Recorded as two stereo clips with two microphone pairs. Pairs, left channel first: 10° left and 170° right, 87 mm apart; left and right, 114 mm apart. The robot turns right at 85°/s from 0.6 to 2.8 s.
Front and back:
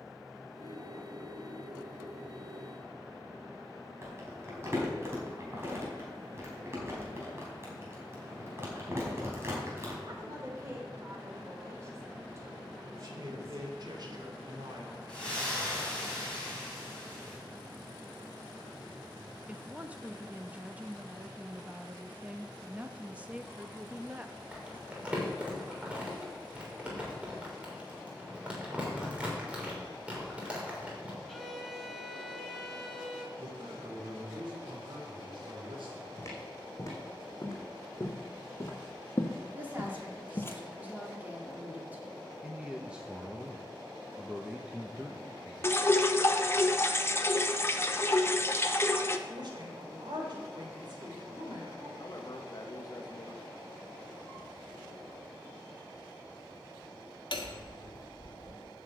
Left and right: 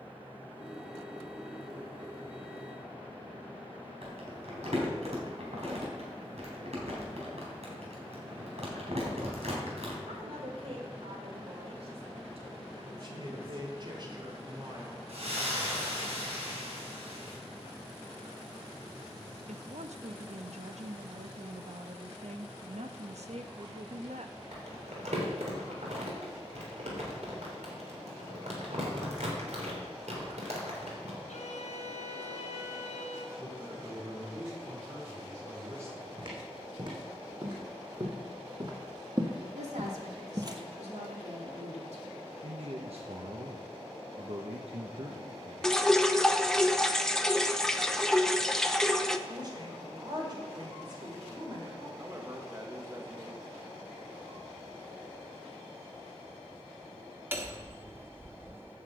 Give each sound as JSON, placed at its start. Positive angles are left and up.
{"t": 4.0, "sound": "crumpling", "azimuth_deg": -110, "distance_m": 4.0}
{"t": 10.1, "sound": "a woman speaking", "azimuth_deg": -115, "distance_m": 3.5}
{"t": 13.0, "sound": "a man speaking", "azimuth_deg": -135, "distance_m": 3.0}
{"t": 15.1, "sound": "a splash", "azimuth_deg": -65, "distance_m": 5.0}
{"t": 19.5, "sound": "a woman speaking", "azimuth_deg": -95, "distance_m": 0.8}
{"t": 24.5, "sound": "crumpling", "azimuth_deg": -95, "distance_m": 3.5}
{"t": 31.3, "sound": "a violin", "azimuth_deg": 100, "distance_m": 1.0}
{"t": 33.4, "sound": "a man speaking", "azimuth_deg": -160, "distance_m": 3.5}
{"t": 36.2, "sound": "footsteps", "azimuth_deg": -45, "distance_m": 3.5}
{"t": 39.5, "sound": "a woman speaking", "azimuth_deg": -100, "distance_m": 2.0}
{"t": 42.4, "sound": "a man speaking", "azimuth_deg": -95, "distance_m": 0.9}
{"t": 45.6, "sound": "dripping", "azimuth_deg": 15, "distance_m": 0.7}
{"t": 49.3, "sound": "a woman speaking", "azimuth_deg": -140, "distance_m": 3.0}
{"t": 52.0, "sound": "a man speaking", "azimuth_deg": -25, "distance_m": 1.2}
{"t": 57.3, "sound": "hammering", "azimuth_deg": -20, "distance_m": 1.3}